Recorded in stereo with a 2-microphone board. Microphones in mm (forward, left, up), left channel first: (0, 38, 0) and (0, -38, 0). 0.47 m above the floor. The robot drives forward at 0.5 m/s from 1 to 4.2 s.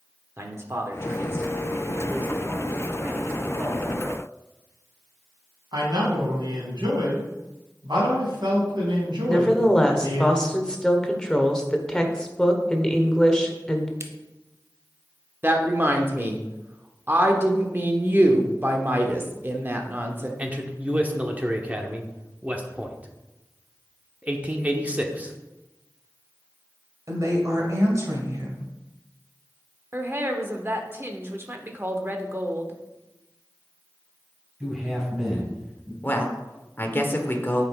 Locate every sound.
0.4 s a man speaking: 35° right (ahead or behind), 1.2 m; by 4.3 s 20° right (ahead or behind), 2 m
5.7 s a man speaking: 70° right (ahead or behind), 3.5 m
9.3 s a woman speaking: 10° left (ahead or behind), 1.1 m
14.0 s a crack: 35° right (ahead or behind), 0.8 m
15.4 s a woman speaking: 25° right (ahead or behind), 1.0 m
20.4 s a man speaking: 20° right (ahead or behind), 0.9 m
27.1 s a woman speaking: 45° right (ahead or behind), 2.0 m
29.9 s a woman speaking: 30° right (ahead or behind), 1.0 m
34.6 s a man speaking: 10° right (ahead or behind), 3.5 m
36.0 s a man speaking: 30° left (ahead or behind), 1.1 m